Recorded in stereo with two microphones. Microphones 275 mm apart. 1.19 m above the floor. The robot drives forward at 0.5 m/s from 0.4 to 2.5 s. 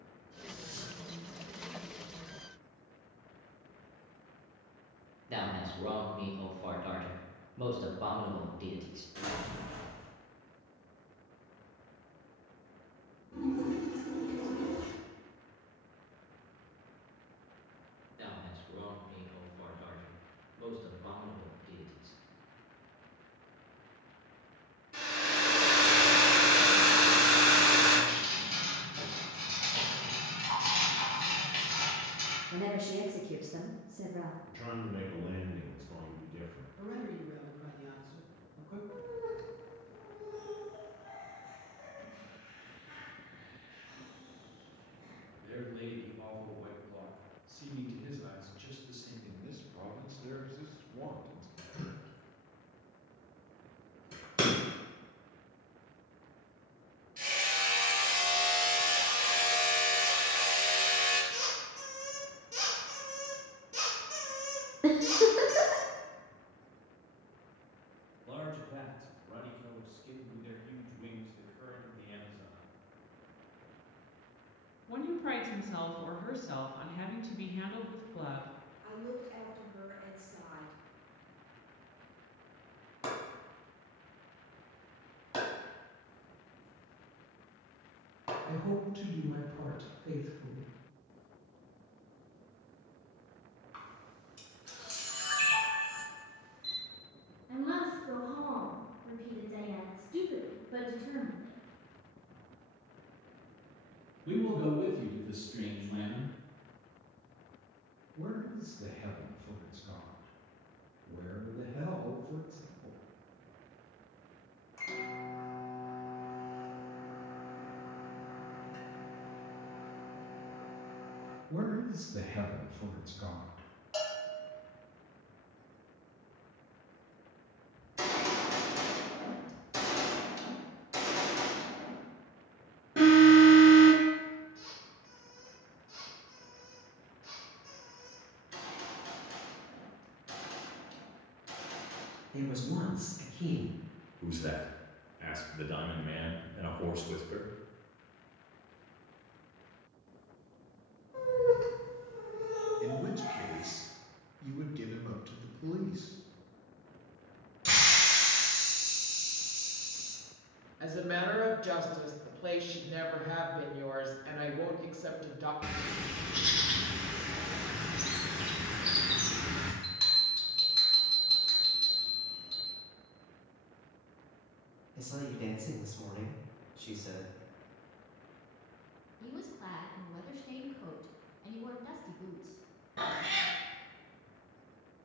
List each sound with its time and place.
0.5 s a whoosh: 30° right (ahead or behind), 0.8 m
5.3 s a man speaking: 25° right (ahead or behind), 0.9 m
9.2 s an explosion: 50° right (ahead or behind), 1.0 m
13.3 s a splash: 15° left (ahead or behind), 1.3 m
18.2 s a man speaking: 50° right (ahead or behind), 1.2 m
24.9 s a hair dryer: 30° right (ahead or behind), 1.4 m
28.1 s dripping: 35° right (ahead or behind), 1.1 m
32.5 s a woman speaking: 45° right (ahead or behind), 0.5 m
34.5 s a man speaking: 20° right (ahead or behind), 0.7 m
36.8 s a man speaking: 50° right (ahead or behind), 2.0 m
38.9 s laughter: 15° right (ahead or behind), 1.3 m
45.4 s a man speaking: 55° right (ahead or behind), 1.3 m
49.2 s a man speaking: 30° right (ahead or behind), 0.6 m
51.6 s dripping: 20° left (ahead or behind), 0.8 m
54.4 s breaking glass: 15° right (ahead or behind), 1.6 m
57.2 s hammering: 30° right (ahead or behind), 0.6 m
61.3 s a squeak: 25° right (ahead or behind), 1.4 m
64.8 s a giggle: 5° right (ahead or behind), 0.5 m
68.2 s a man speaking: 25° right (ahead or behind), 1.6 m
74.9 s a woman speaking: 45° left (ahead or behind), 0.6 m
78.8 s a woman speaking: 30° right (ahead or behind), 1.6 m
83.0 s chopping: 15° right (ahead or behind), 1.8 m
88.5 s a woman speaking: 60° right (ahead or behind), 1.3 m
93.7 s a camera shutter: 60° right (ahead or behind), 1.1 m
97.5 s a woman speaking: 35° right (ahead or behind), 0.7 m
104.2 s a man speaking: 55° right (ahead or behind), 1.9 m
108.2 s a man speaking: 60° right (ahead or behind), 1.7 m
114.8 s a microwave: 10° left (ahead or behind), 0.6 m
121.5 s a man speaking: 55° right (ahead or behind), 1.9 m
123.9 s a bell: centre (ahead or behind), 1.3 m
127.8 s a gunshot: 10° right (ahead or behind), 0.7 m
133.0 s an alarm: 45° right (ahead or behind), 1.4 m
134.6 s a squeak: 75° right (ahead or behind), 1.4 m
138.3 s a gunshot: 50° right (ahead or behind), 0.7 m
142.3 s a woman speaking: 50° right (ahead or behind), 1.0 m
144.2 s a man speaking: 35° right (ahead or behind), 0.7 m
151.1 s laughter: 30° left (ahead or behind), 0.8 m
152.8 s a man speaking: 40° right (ahead or behind), 0.7 m
157.7 s a hiss: 45° right (ahead or behind), 0.7 m
160.8 s a woman speaking: 55° right (ahead or behind), 0.7 m
165.6 s a bird: 5° right (ahead or behind), 0.6 m
169.8 s a bell: 70° right (ahead or behind), 1.3 m
174.9 s a man speaking: 20° right (ahead or behind), 1.6 m
179.2 s a woman speaking: 10° left (ahead or behind), 0.9 m
183.0 s a cat meowing: 45° right (ahead or behind), 0.6 m